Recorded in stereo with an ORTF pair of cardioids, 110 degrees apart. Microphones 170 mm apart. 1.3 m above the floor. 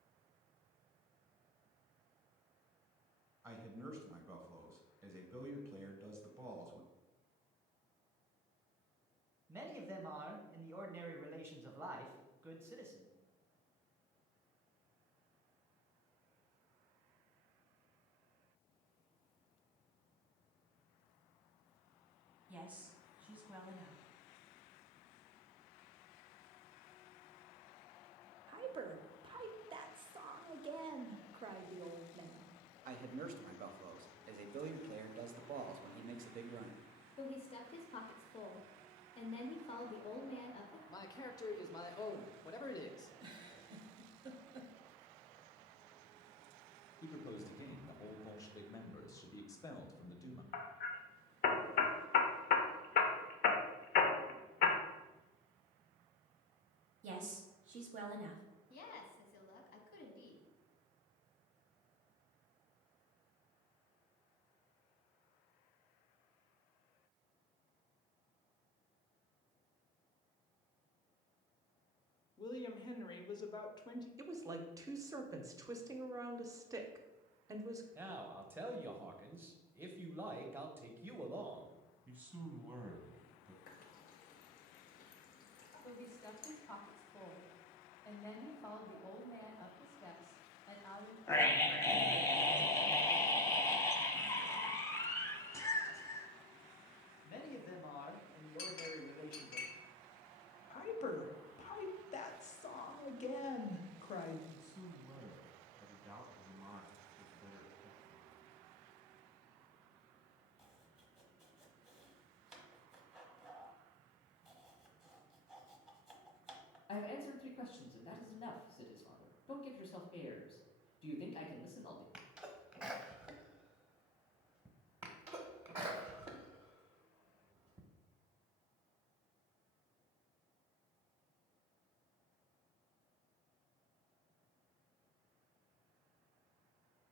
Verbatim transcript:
I had nursed my buffaloes, as a billiard player does the balls with. Many of them are, in the ordinary relations of life, good citizens. Yes, she's well enough. Piper, pipe that song again, cried the old man. I had nursed my buffaloes, as a billiard player does the balls when he makes a big run. So he stuffed his pockets full, and then he followed the old man up. My character is my own, whatever it is. He proposed again that all Bolshevik members should be expelled from the Duma. Yes, she's well enough. Yes, says Illuch, I could indeed. William Henry was about twenty. It was like two serpents twisting around a stick, and was. Now, I'll tell you, Hawkins, if you like, I'll take you along. You soon learn. So he stuffed his pockets full, and then he followed the old man up the steps and out of the Many of them are, in the ordinary relations of. Piper, pipe that song again, cried. You soon learn that a doubt of the mind is better kept. I have answered three questions, and that is enough, said his father. Don't give yourself airs. Do you think I can listen all day?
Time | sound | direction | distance
3.4 | a man speaking | 15° right | 0.8 m
9.5 | a man speaking | 15° right | 0.8 m
22.5 | a woman speaking | 10° right | 0.8 m
28.5 | a woman speaking | 30° right | 0.5 m
32.9 | a man speaking | 55° right | 0.5 m
37.2 | a woman speaking | 35° left | 0.5 m
40.9 | a man speaking | 20° left | 0.5 m
43.2 | a giggle | 25° right | 0.6 m
47.0 | a man speaking | 20° left | 0.6 m
50.5 | hammering | 65° left | 0.6 m
57.0 | a woman speaking | 50° right | 0.6 m
58.7 | a woman speaking | 70° left | 0.9 m
72.4 | a woman speaking | 25° left | 0.5 m
74.2 | a woman speaking | 20° right | 0.6 m
78.0 | a man speaking | 15° right | 0.7 m
82.1 | a man speaking | 10° right | 0.8 m
83.7 | a running tap | 60° left | 0.7 m
85.8 | a woman speaking | 10° left | 0.7 m
91.3 | a scream | 15° left | 0.7 m
97.2 | a man speaking | 60° left | 0.8 m
98.6 | a clink | 70° left | 0.8 m
100.7 | a woman speaking | 45° left | 0.6 m
104.5 | a man speaking | 15° right | 0.9 m
110.6 | chopping | 5° right | 0.8 m
116.9 | a man speaking | 35° left | 0.7 m
122.1 | a sneeze | 5° right | 0.8 m
125.0 | a sneeze | 20° right | 0.7 m